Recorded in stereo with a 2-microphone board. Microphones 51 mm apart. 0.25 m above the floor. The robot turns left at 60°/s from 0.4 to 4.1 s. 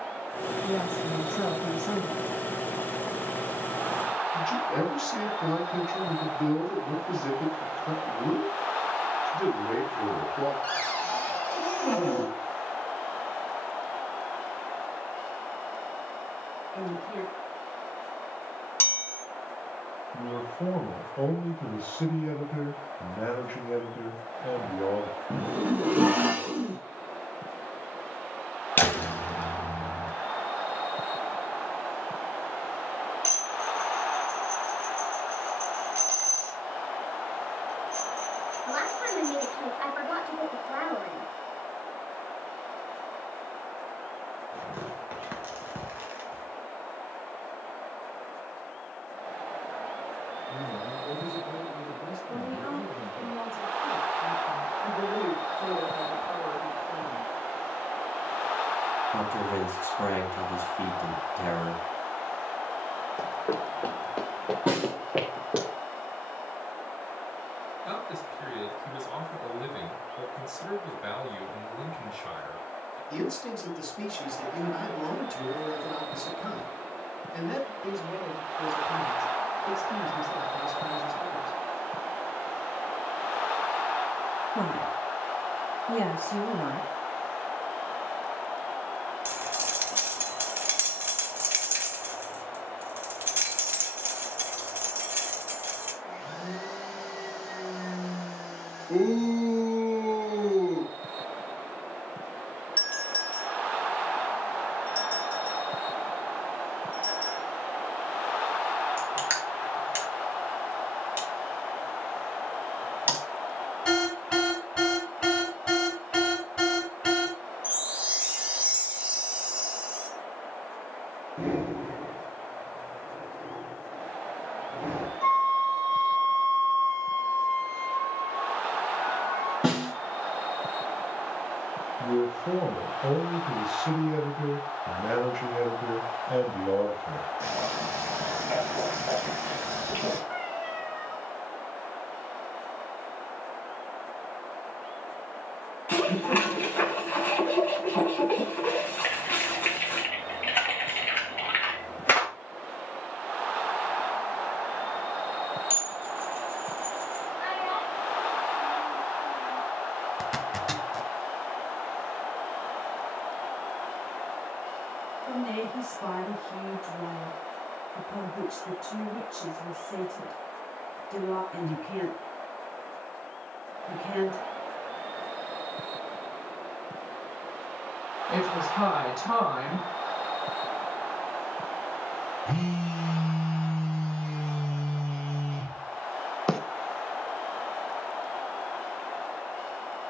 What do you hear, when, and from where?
0.6 s a woman speaking: 15° left (ahead or behind), 1.0 m
4.3 s a man speaking: 10° left (ahead or behind), 2.5 m
10.6 s a cupboard door: 30° left (ahead or behind), 2 m
16.7 s a woman speaking: 5° right (ahead or behind), 4 m
18.8 s a chime: 50° left (ahead or behind), 1.5 m
20.1 s a man speaking: 35° left (ahead or behind), 1.1 m
25.3 s a zipper: 30° right (ahead or behind), 0.7 m
28.8 s a door slam: 45° left (ahead or behind), 1.0 m
33.2 s dishes clattering: 65° right (ahead or behind), 4 m
38.6 s a woman speaking: 30° right (ahead or behind), 1.7 m
44.5 s tearing paper: 45° right (ahead or behind), 1.3 m
50.5 s a man speaking: 10° right (ahead or behind), 4 m
52.3 s a woman speaking: 60° right (ahead or behind), 4 m
54.8 s a woman speaking: 35° left (ahead or behind), 3 m
59.1 s a man speaking: 55° left (ahead or behind), 2 m
63.2 s running footsteps: 80° left, 0.8 m; by 65.7 s 20° right (ahead or behind), 2 m
64.7 s a snare drum: 35° right (ahead or behind), 4.5 m
67.8 s a man speaking: 10° right (ahead or behind), 3 m
73.1 s a man speaking: 15° left (ahead or behind), 2.5 m
77.8 s a man speaking: 5° right (ahead or behind), 3 m
84.5 s a woman speaking: 45° left (ahead or behind), 1.5 m
89.2 s cutlery clinking: 45° right (ahead or behind), 0.6 m
96.0 s a blender: centre (ahead or behind), 2.5 m
98.9 s a shout: 20° right (ahead or behind), 4 m
102.8 s a doorbell: 30° left (ahead or behind), 1.6 m
109.0 s crushing: 50° right (ahead or behind), 1.6 m
113.8 s an alarm: 15° left (ahead or behind), 3.5 m
117.6 s a chime: 25° right (ahead or behind), 0.8 m
121.4 s breathing: 45° right (ahead or behind), 1.3 m
125.2 s a flute: 65° left (ahead or behind), 2 m
129.6 s a snare drum: 5° right (ahead or behind), 2 m
132.0 s a man speaking: 10° right (ahead or behind), 1.0 m
137.4 s boiling: 60° right (ahead or behind), 4 m
140.3 s a cat meowing: 10° right (ahead or behind), 2 m
145.9 s dishes clattering: 45° left (ahead or behind), 1.6 m
149.0 s typing on a keyboard: 40° left (ahead or behind), 1.6 m
155.7 s dishes clattering: 40° right (ahead or behind), 1.1 m
157.4 s a child speaking: 45° right (ahead or behind), 4.5 m
160.2 s a zipper: 5° left (ahead or behind), 0.5 m
165.3 s a woman speaking: 10° left (ahead or behind), 2.5 m
171.5 s a woman speaking: 55° right (ahead or behind), 5.5 m
178.3 s a woman speaking: 5° right (ahead or behind), 4 m
182.5 s a phone buzzing: 15° left (ahead or behind), 1.6 m
186.5 s a bird: 10° left (ahead or behind), 0.6 m